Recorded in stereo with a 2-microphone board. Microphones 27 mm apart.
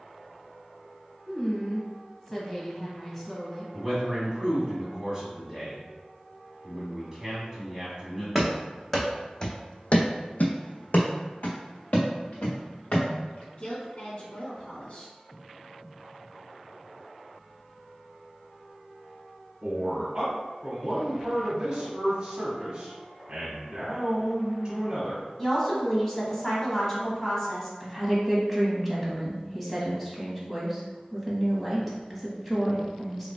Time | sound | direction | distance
1.2 | a woman speaking | 10° left (ahead or behind) | 1.0 m
3.7 | a man speaking | 5° right (ahead or behind) | 1.9 m
8.3 | running footsteps | centre (ahead or behind) | 1.1 m
13.5 | a woman speaking | 40° left (ahead or behind) | 1.7 m
19.6 | a man speaking | 25° right (ahead or behind) | 1.2 m
25.4 | a woman speaking | 20° left (ahead or behind) | 1.5 m
27.8 | a woman speaking | 5° left (ahead or behind) | 1.2 m